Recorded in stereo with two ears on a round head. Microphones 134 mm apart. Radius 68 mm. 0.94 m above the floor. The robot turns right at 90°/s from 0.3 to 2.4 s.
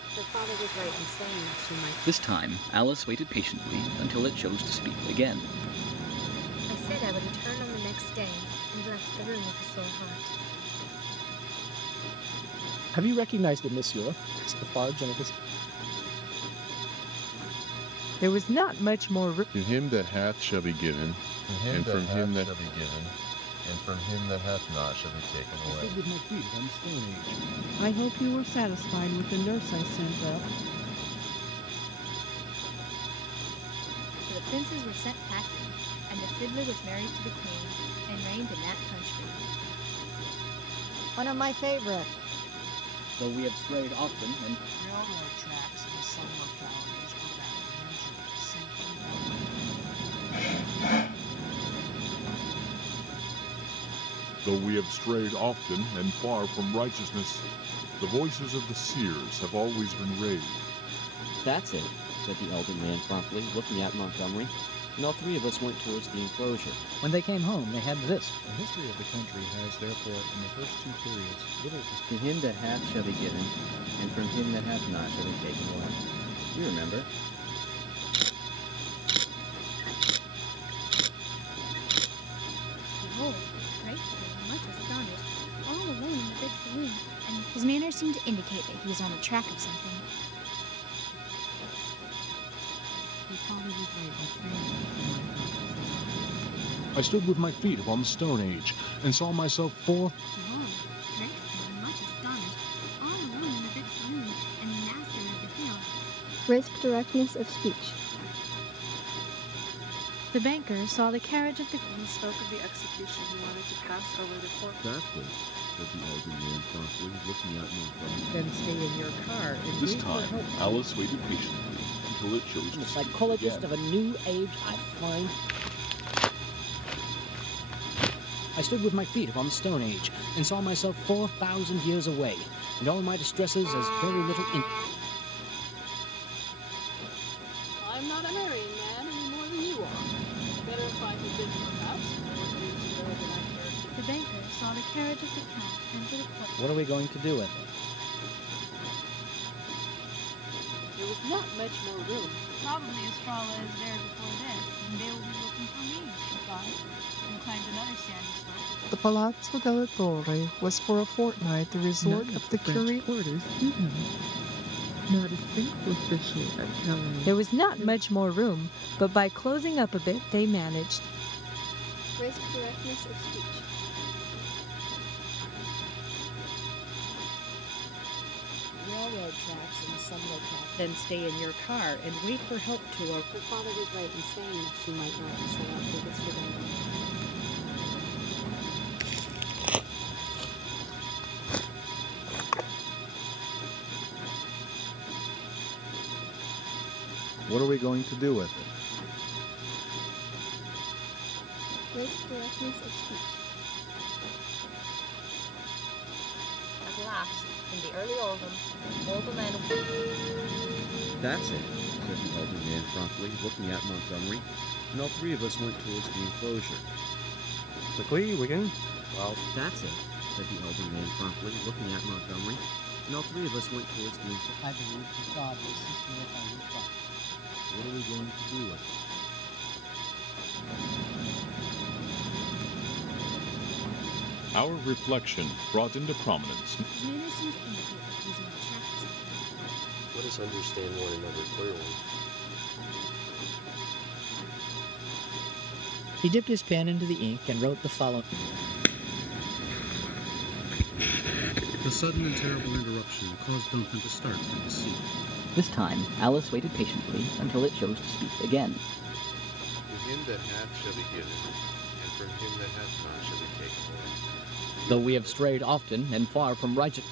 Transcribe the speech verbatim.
Her father was right in saying that she might... This time, Alice waited patiently until it chose to speak again. I said I would return on the next day, and left the room with a sore heart. Have you recognized it, monsieur? asked Defarge in a whisper. There was not much more... To him that hath shall be given, to him and that from hath him that shall be given, and from him that hath not shall be taken away. I stood with my feet on the stone age. I hope you were satisfied with the nurse I sent up. So the princes were sent packing, and the fiddler was married to the queen, and reigned in that country. One of my favorite. Though we have strayed often, and railroad tracks in some localities were badly injured, sinking Though we have strayed often and far from righteousness, the voices of the seers have always been raised. That's it, said the elder man promptly, looking at Montgomery, and all three of us went towards the enclosure. When they came home, they had this. The history of the country has, therefore, in the first two periods, little to... To him that hath shall be given, and from him that hath not shall be taken away. You remember. Behold, graceful and much astonished, all alone in the big saloon, and his manner seemed to indicate that he was on the track of something. Your father was right in saying I stood with my feet upon the Stone Age, and saw myself forth... Behold, graceful and much astonished, all alone in the big saloon, and master of the hill. Brisk directness of speech. The banker saw the carriage of the... He spoke of the execution he wanted to pass over the court. That's it, said the elder man promptly, looking at Montgomery. Then stay in your car and This time, Alice waited patiently until it chose to speak again. The psychologist of a new age, I find... I stood with my feet upon the Stone Age, and saw myself four thousand years away, and all my distresses as very little in... I'm not a marrying man any more than you are. Better if I had been, perhaps, more than I cared. The banker saw the carriage of the count enter the court. What are we going to do with it? There was not much more room. Probably as straw as there before this, and they will be looking for me, she thought, and climbed another sandy slope. The Palazzo della Torre was for a fortnight the resort None of the Curie quarters, you know. Not a single official at Calais. There was not much more room, but by closing up a bit, they managed. Brisk directness of speech. Railroad tracks in some localities. Then stay in your car and wait for help to a... Her father was right in saying that she might not be sent out for this surveillance. What are we going to do with it? Brisk directness of speech. At last, in the early autumn, all the men... That's it, said the elder man promptly, looking at Montgomery, and all three of us went towards the enclosure. Quickly, Wigan. Well, that's it, said the elder man promptly, looking at Montgomery, and all three of us went towards the enclosure. I believe that God will assist me if I will try. What are we going to do with it? Our reflection brought into prominence. His manner seemed to indicate that he was on the track of something. Let us understand one another clearly. He dipped his pen into the ink and wrote the following. The sudden and terrible interruption caused Duncan to start from his seat. This time, Alice waited patiently until it chose to speak again. To him that hath shall be given, and from him that hath not shall be taken away. Though we have strayed often and far from righteousness.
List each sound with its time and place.
0.2 s a woman speaking: 50° right; by 2.0 s 100° left
2.1 s a man speaking: 135° right; by 5.5 s 100° right
6.7 s a woman speaking: 75° right (ahead or behind)
12.9 s a man speaking: 25° right (ahead or behind)
18.2 s a woman speaking: 20° left (ahead or behind)
19.5 s a man speaking: 45° right (ahead or behind)
21.5 s a man speaking: 35° right (ahead or behind)
25.6 s a man speaking: 85° right
27.8 s a woman speaking: 50° left (ahead or behind)
34.3 s a woman speaking: 60° right (ahead or behind)
41.2 s a woman speaking: 25° right (ahead or behind)
43.2 s a man speaking: 60° right (ahead or behind)
44.7 s a woman speaking: 60° right (ahead or behind)
50.3 s sawing: 55° left (ahead or behind)
54.5 s a man speaking: 20° right (ahead or behind)
61.5 s a man speaking: 40° left (ahead or behind)
67.0 s a man speaking: 25° left (ahead or behind)
68.5 s a man speaking: 45° right (ahead or behind)
72.1 s a man speaking: 60° right (ahead or behind)
78.1 s a camera shutter: 35° right (ahead or behind)
83.0 s a woman speaking: 70° left (ahead or behind)
87.5 s a woman speaking: 50° right (ahead or behind)
93.3 s a woman speaking: 60° right (ahead or behind)
97.0 s a man speaking: 35° left (ahead or behind)
100.4 s a woman speaking: 85° left
106.5 s a woman speaking: 5° left (ahead or behind)
110.3 s a woman speaking: 65° right (ahead or behind)
111.9 s a woman speaking: 80° right
114.8 s a man speaking: 10° left (ahead or behind)
118.3 s a woman speaking: 20° left (ahead or behind)
119.8 s a man speaking: 30° left (ahead or behind)
122.7 s a man speaking: 45° right (ahead or behind)
125.5 s footsteps: 5° left (ahead or behind); by 128.2 s 10° left (ahead or behind)
128.6 s a man speaking: 35° left (ahead or behind)
133.6 s a violin: 10° right (ahead or behind)
137.8 s a woman speaking: 30° left (ahead or behind)
144.0 s a woman speaking: 65° left (ahead or behind)
146.6 s a man speaking: 40° left (ahead or behind)
151.0 s a woman speaking: 35° right (ahead or behind)
152.6 s a woman speaking: 5° left (ahead or behind)
158.9 s a woman speaking: 20° left (ahead or behind)
162.0 s a woman speaking: 30° right (ahead or behind)
167.3 s a woman speaking: 25° left (ahead or behind)
172.2 s a woman speaking: 45° left (ahead or behind)
178.8 s a woman speaking: 40° left (ahead or behind)
180.8 s a woman speaking: 55° left (ahead or behind)
183.3 s a woman speaking: 40° right (ahead or behind)
189.0 s footsteps: 25° right (ahead or behind); by 192.4 s 10° left (ahead or behind)
192.5 s a splash: 20° left (ahead or behind)
197.5 s a man speaking: 25° left (ahead or behind)
201.9 s a woman speaking: 30° left (ahead or behind)
206.9 s a woman speaking: centre (ahead or behind)
209.7 s a piano: 5° left (ahead or behind)
211.2 s a man speaking: 5° right (ahead or behind)
218.0 s a man speaking: 20° left (ahead or behind)
219.6 s a man speaking: 20° right (ahead or behind)
224.6 s a man speaking: 30° left (ahead or behind)
227.7 s a man speaking: 30° left (ahead or behind)
234.5 s a man speaking: 40° left (ahead or behind)
236.9 s a woman speaking: 45° right (ahead or behind)
240.1 s a man speaking: 40° right (ahead or behind)
246.2 s a man speaking: 45° right (ahead or behind)
248.3 s writing: 15° left (ahead or behind)
251.8 s a man speaking: 65° left (ahead or behind)
255.6 s a man speaking: 10° right (ahead or behind)
259.9 s a man speaking: 65° right (ahead or behind)
264.9 s a man speaking: 40° right (ahead or behind)